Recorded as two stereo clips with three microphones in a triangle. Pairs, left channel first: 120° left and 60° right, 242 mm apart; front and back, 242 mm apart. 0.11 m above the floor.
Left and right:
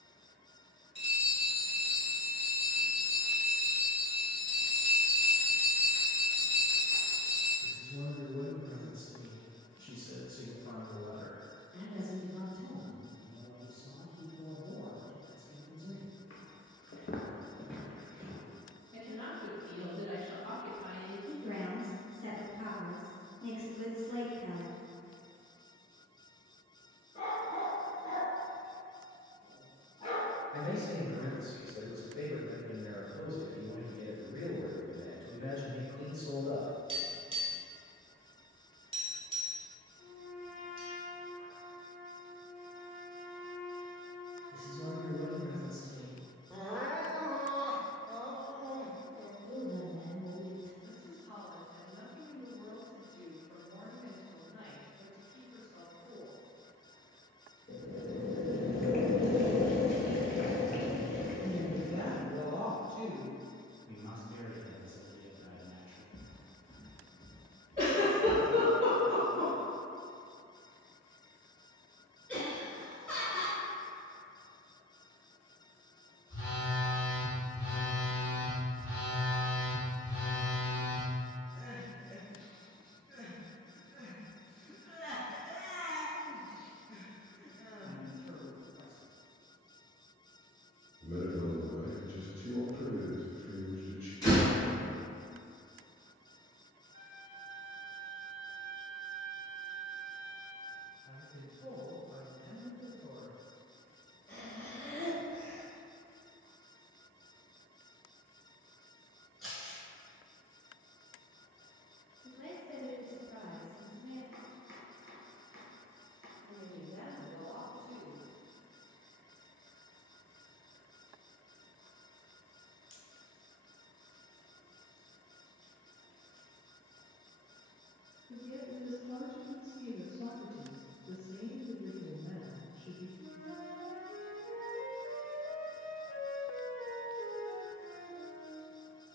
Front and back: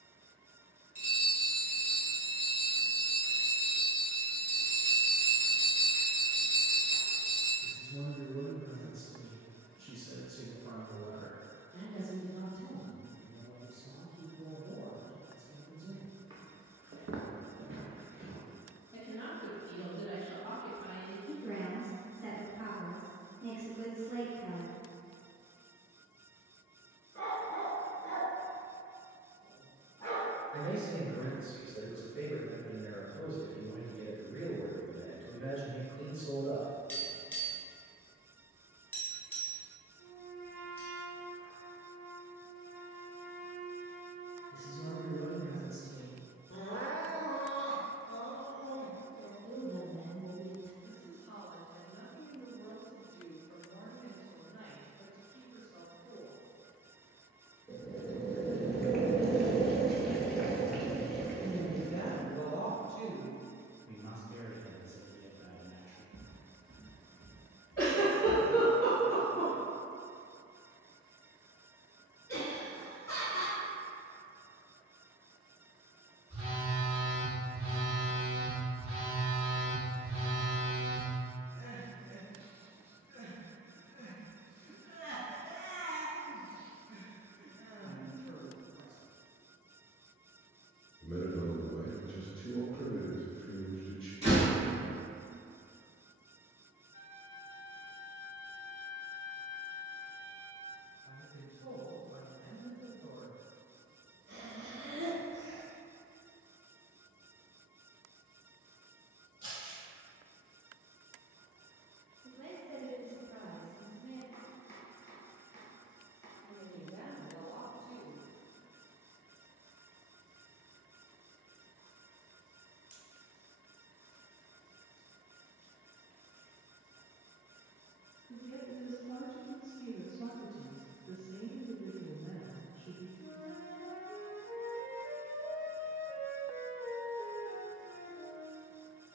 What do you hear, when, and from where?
0.9 s a bell: 105° right, 1.5 m
7.6 s a man speaking: 90° left, 1.2 m
11.7 s a man speaking: 150° right, 1.3 m
16.3 s footsteps: 105° left, 0.7 m; by 18.4 s 135° right, 1.3 m
18.9 s a woman speaking: 110° right, 1.9 m
21.3 s a woman speaking: 115° left, 1.2 m
27.1 s a dog barking: 75° left, 0.7 m
30.5 s a man speaking: 100° right, 1.4 m
36.9 s tapping: 70° right, 0.7 m
40.0 s a trumpet: 25° left, 0.8 m
44.5 s a man speaking: 35° left, 1.5 m
46.5 s crying: 35° left, 0.5 m
49.4 s a woman speaking: 155° left, 1.8 m
50.8 s a woman speaking: 105° right, 1.5 m
57.7 s boiling: 90° left, 0.7 m
61.4 s a woman speaking: 160° left, 1.5 m
63.9 s a man speaking: 140° left, 1.2 m
66.1 s footsteps: 160° left, 0.5 m; by 68.5 s 140° right, 1.8 m
67.8 s a giggle: 80° right, 1.8 m
72.3 s laughter: 50° left, 1.1 m
76.3 s a phone buzzing: 125° left, 1.2 m
81.5 s crying: 150° right, 1.0 m
87.8 s a man speaking: 130° right, 1.7 m
91.0 s a man speaking: 95° left, 1.7 m
94.2 s a door slam: 175° left, 1.2 m
96.9 s a flute: 155° left, 1.0 m
101.0 s a man speaking: 175° left, 1.4 m
104.3 s breathing: 160° right, 0.8 m
109.4 s crumpling: 150° right, 1.0 m
112.2 s a woman speaking: 140° right, 1.4 m
114.3 s chopping: 75° right, 0.6 m
116.4 s a woman speaking: 170° right, 1.3 m
122.9 s a pop: 130° left, 0.8 m
128.3 s a woman speaking: 85° left, 1.5 m
133.2 s a flute: 25° right, 0.8 m